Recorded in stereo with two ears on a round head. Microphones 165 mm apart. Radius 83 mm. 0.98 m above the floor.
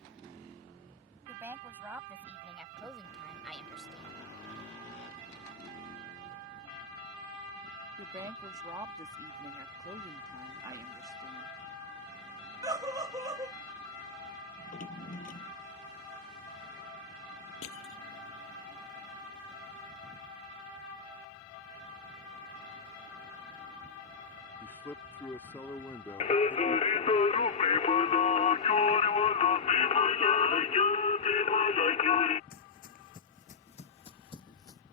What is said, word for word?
The bank was robbed this evening at closing time, I understand. The bank was robbed this evening at closing time, I understand. He slipped through a cellar window.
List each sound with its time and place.
1.3 s a woman speaking: 10° right (ahead or behind); by 4.2 s 5° left (ahead or behind)
8.0 s a woman speaking: 20° right (ahead or behind)
12.6 s a scream: 20° right (ahead or behind)
14.6 s a drawer: 45° left (ahead or behind)
17.6 s crushing: 80° left
24.6 s a man speaking: 10° left (ahead or behind)
26.2 s singing: 35° left (ahead or behind)
32.5 s footsteps: 50° left (ahead or behind); by 34.8 s 20° left (ahead or behind)